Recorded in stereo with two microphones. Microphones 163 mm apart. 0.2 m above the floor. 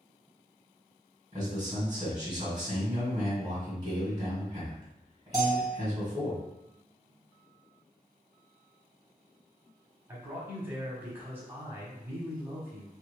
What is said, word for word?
As the sun set, she saw the same young man walking gaily down the path, and as before. I brought you there because I really love you.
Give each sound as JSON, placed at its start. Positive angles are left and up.
{"t": 1.3, "sound": "a man speaking", "side_deg": -30, "distance_m": 1.9}
{"t": 5.3, "sound": "a bell", "side_deg": -20, "distance_m": 1.5}
{"t": 10.1, "sound": "a man speaking", "side_deg": -15, "distance_m": 1.1}